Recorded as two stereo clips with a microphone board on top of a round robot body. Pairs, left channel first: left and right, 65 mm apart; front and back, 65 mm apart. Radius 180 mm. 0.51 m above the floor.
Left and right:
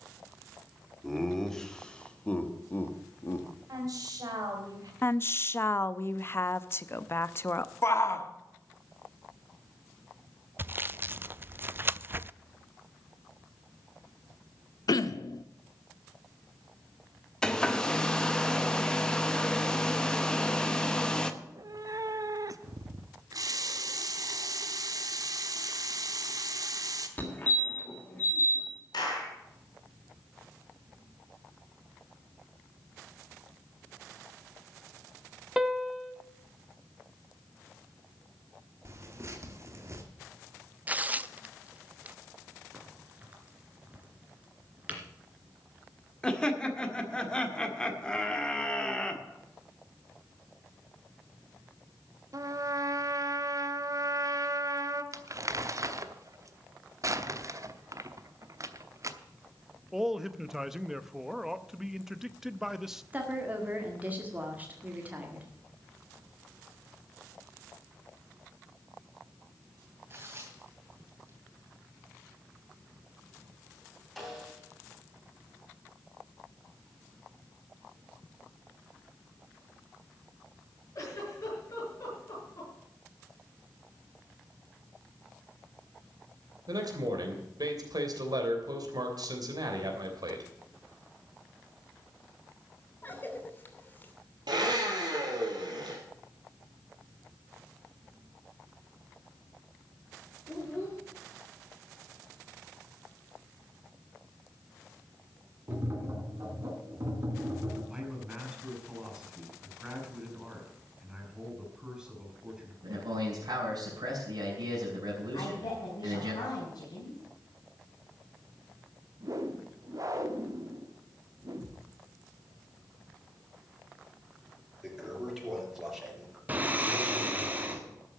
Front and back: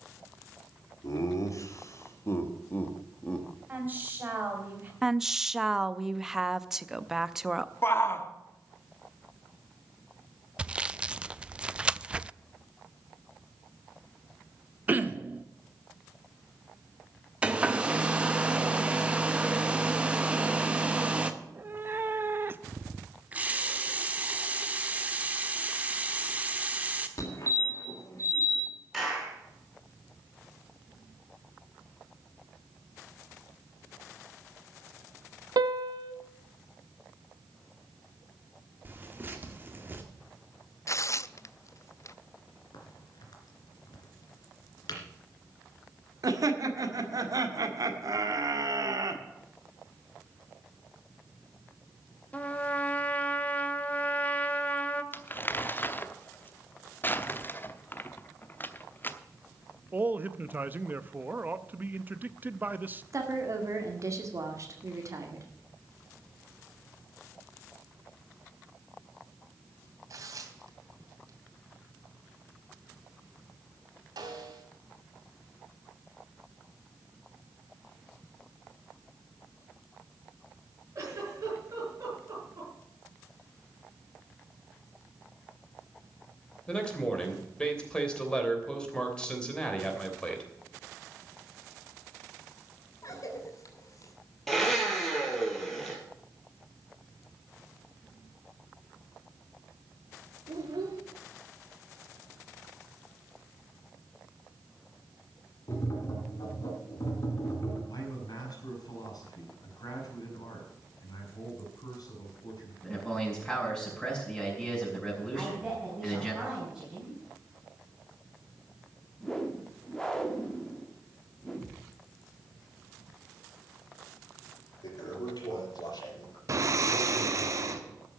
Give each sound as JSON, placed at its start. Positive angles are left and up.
{"t": 1.0, "sound": "laughter", "azimuth_deg": 0, "distance_m": 2.5}
{"t": 3.7, "sound": "a woman speaking", "azimuth_deg": -120, "distance_m": 4.0}
{"t": 5.0, "sound": "a woman speaking", "azimuth_deg": 100, "distance_m": 0.7}
{"t": 7.8, "sound": "a shout", "azimuth_deg": 50, "distance_m": 1.3}
{"t": 10.6, "sound": "sawing", "azimuth_deg": -115, "distance_m": 0.5}
{"t": 14.9, "sound": "throat clearing", "azimuth_deg": 115, "distance_m": 0.5}
{"t": 17.4, "sound": "a hair dryer", "azimuth_deg": 145, "distance_m": 1.2}
{"t": 21.4, "sound": "a cat meowing", "azimuth_deg": -120, "distance_m": 0.5}
{"t": 23.3, "sound": "a running tap", "azimuth_deg": -110, "distance_m": 1.3}
{"t": 27.2, "sound": "a fire alarm", "azimuth_deg": 30, "distance_m": 3.5}
{"t": 28.9, "sound": "a clap", "azimuth_deg": 95, "distance_m": 5.0}
{"t": 35.6, "sound": "a piano", "azimuth_deg": -170, "distance_m": 0.8}
{"t": 38.9, "sound": "tearing paper", "azimuth_deg": -125, "distance_m": 2.0}
{"t": 40.9, "sound": "tearing paper", "azimuth_deg": -30, "distance_m": 0.6}
{"t": 42.7, "sound": "a crack", "azimuth_deg": -20, "distance_m": 2.5}
{"t": 46.2, "sound": "laughter", "azimuth_deg": 165, "distance_m": 2.0}
{"t": 52.3, "sound": "a trumpet", "azimuth_deg": -65, "distance_m": 1.1}
{"t": 55.1, "sound": "crumpling", "azimuth_deg": -60, "distance_m": 1.0}
{"t": 59.9, "sound": "a man speaking", "azimuth_deg": -170, "distance_m": 0.9}
{"t": 63.1, "sound": "a woman speaking", "azimuth_deg": -150, "distance_m": 2.0}
{"t": 70.1, "sound": "tearing paper", "azimuth_deg": -145, "distance_m": 2.5}
{"t": 74.2, "sound": "a snare drum", "azimuth_deg": 180, "distance_m": 3.0}
{"t": 81.0, "sound": "a giggle", "azimuth_deg": 135, "distance_m": 6.0}
{"t": 86.7, "sound": "a man speaking", "azimuth_deg": -75, "distance_m": 3.0}
{"t": 93.0, "sound": "a cough", "azimuth_deg": 30, "distance_m": 2.5}
{"t": 94.5, "sound": "a blender", "azimuth_deg": -85, "distance_m": 3.0}
{"t": 100.5, "sound": "a child speaking", "azimuth_deg": 165, "distance_m": 1.4}
{"t": 105.7, "sound": "tapping", "azimuth_deg": -40, "distance_m": 3.0}
{"t": 107.9, "sound": "a man speaking", "azimuth_deg": -10, "distance_m": 5.5}
{"t": 112.8, "sound": "a man speaking", "azimuth_deg": -80, "distance_m": 5.0}
{"t": 115.3, "sound": "a woman speaking", "azimuth_deg": 100, "distance_m": 4.5}
{"t": 119.2, "sound": "a whoosh", "azimuth_deg": -80, "distance_m": 1.9}
{"t": 124.8, "sound": "a toilet flushing", "azimuth_deg": -10, "distance_m": 4.0}
{"t": 126.5, "sound": "snoring", "azimuth_deg": -150, "distance_m": 1.5}